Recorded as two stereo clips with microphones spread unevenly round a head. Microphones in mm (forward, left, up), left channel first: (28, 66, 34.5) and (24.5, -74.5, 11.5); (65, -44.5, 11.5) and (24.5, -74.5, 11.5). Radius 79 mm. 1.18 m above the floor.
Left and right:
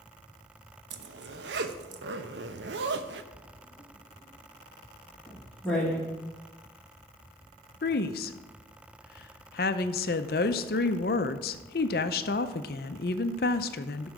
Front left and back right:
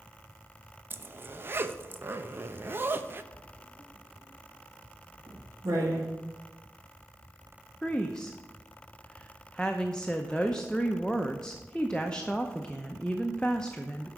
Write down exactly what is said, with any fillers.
Ready. Freeze. Having said those three words, he dashed off again, even faster than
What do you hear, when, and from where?
0.9 s a zipper: 95° right, 0.7 m
3.3 s writing: 175° left, 1.5 m
7.8 s a woman speaking: 120° left, 0.6 m